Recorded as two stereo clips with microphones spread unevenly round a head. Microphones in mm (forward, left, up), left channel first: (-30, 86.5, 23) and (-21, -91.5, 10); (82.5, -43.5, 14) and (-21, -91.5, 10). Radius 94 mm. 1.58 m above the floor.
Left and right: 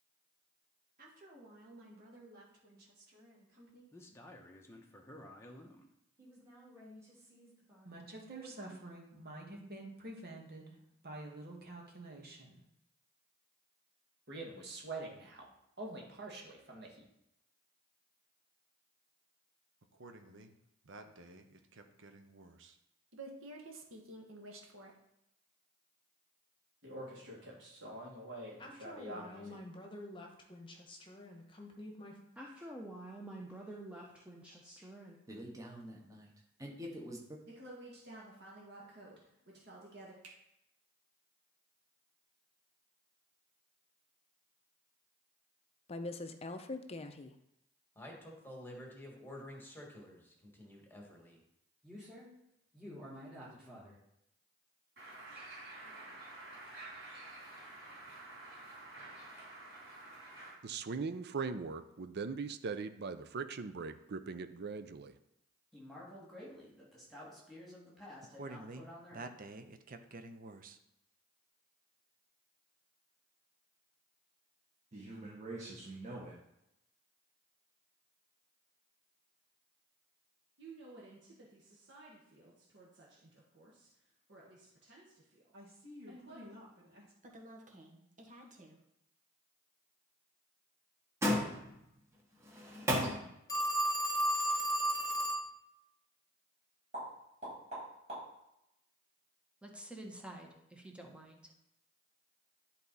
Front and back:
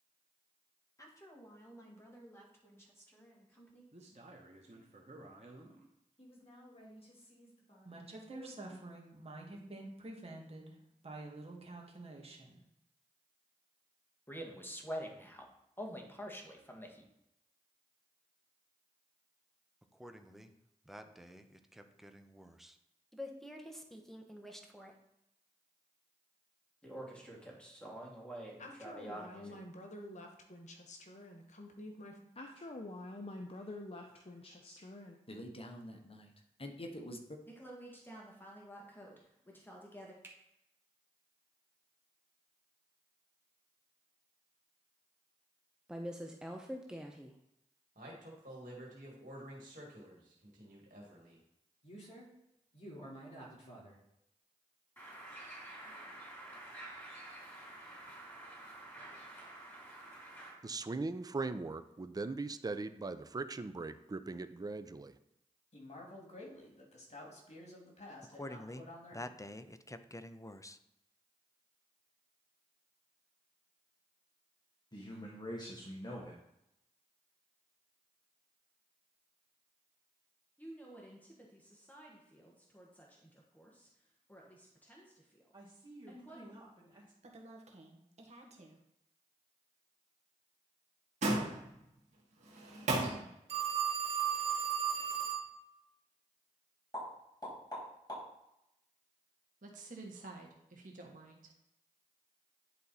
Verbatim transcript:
After a while, my brother left Winchester and accompanied. This diary is meant for her eye alone. He was now ready to seize the body. Much of their suffering might have been prevented by a little calculation. Brienne was sweating now, only partially from the heat. Accordingly, that day it kept getting worse. He both feared his speaking and wished for it. The orchestra kept sawing away. After a while, my brother left Winchester and accompanied my. After a while, my brother left Winchester and. They lay down that night, and if it was. Nicola reached down the finely wrought coat, which fell together. By Missus Alfred Gatty. I took the liberty of ordering circulars, continued Everly. You, sir? You are my adopted father. The swinging framework would then be steadied by the friction brake gripping it gradually. He marveled greatly that the stout spears of the past Accordingly, had not put on their that day it kept getting worse. The human race as we know it. You know what antipathy society feels toward such intercourse, or at least pretends to feel. I see you're playing up an ex- But the love came. It had to. Let's sit inside, if you don't mind.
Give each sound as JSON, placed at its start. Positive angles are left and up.
{"t": 1.0, "sound": "a woman speaking", "azimuth_deg": -35, "distance_m": 1.9}
{"t": 3.9, "sound": "a man speaking", "azimuth_deg": 165, "distance_m": 0.9}
{"t": 6.2, "sound": "a woman speaking", "azimuth_deg": -10, "distance_m": 2.5}
{"t": 7.8, "sound": "a woman speaking", "azimuth_deg": -125, "distance_m": 1.9}
{"t": 14.3, "sound": "a man speaking", "azimuth_deg": -45, "distance_m": 1.7}
{"t": 19.8, "sound": "a man speaking", "azimuth_deg": -70, "distance_m": 1.0}
{"t": 23.1, "sound": "a woman speaking", "azimuth_deg": -60, "distance_m": 1.5}
{"t": 26.8, "sound": "a man speaking", "azimuth_deg": -55, "distance_m": 3.0}
{"t": 28.6, "sound": "a woman speaking", "azimuth_deg": 30, "distance_m": 1.1}
{"t": 32.4, "sound": "a woman speaking", "azimuth_deg": 0, "distance_m": 0.7}
{"t": 35.3, "sound": "a man speaking", "azimuth_deg": -15, "distance_m": 1.1}
{"t": 37.5, "sound": "a woman speaking", "azimuth_deg": -45, "distance_m": 1.9}
{"t": 40.2, "sound": "a finger snap", "azimuth_deg": -85, "distance_m": 1.7}
{"t": 45.9, "sound": "a woman speaking", "azimuth_deg": 120, "distance_m": 0.6}
{"t": 48.0, "sound": "a man speaking", "azimuth_deg": 170, "distance_m": 2.0}
{"t": 51.8, "sound": "a man speaking", "azimuth_deg": 0, "distance_m": 4.0}
{"t": 55.0, "sound": "a bird", "azimuth_deg": -45, "distance_m": 4.0}
{"t": 60.6, "sound": "a man speaking", "azimuth_deg": -105, "distance_m": 0.5}
{"t": 65.7, "sound": "a man speaking", "azimuth_deg": 5, "distance_m": 2.5}
{"t": 68.2, "sound": "a man speaking", "azimuth_deg": -40, "distance_m": 0.7}
{"t": 74.9, "sound": "a man speaking", "azimuth_deg": -30, "distance_m": 1.3}
{"t": 80.6, "sound": "a woman speaking", "azimuth_deg": -50, "distance_m": 1.3}
{"t": 85.5, "sound": "a woman speaking", "azimuth_deg": -110, "distance_m": 2.5}
{"t": 87.2, "sound": "a woman speaking", "azimuth_deg": -135, "distance_m": 1.7}
{"t": 91.2, "sound": "a door slam", "azimuth_deg": -165, "distance_m": 1.5}
{"t": 93.5, "sound": "a phone ringing", "azimuth_deg": 160, "distance_m": 1.0}
{"t": 96.9, "sound": "a pop", "azimuth_deg": -30, "distance_m": 5.0}
{"t": 99.6, "sound": "a woman speaking", "azimuth_deg": -170, "distance_m": 1.4}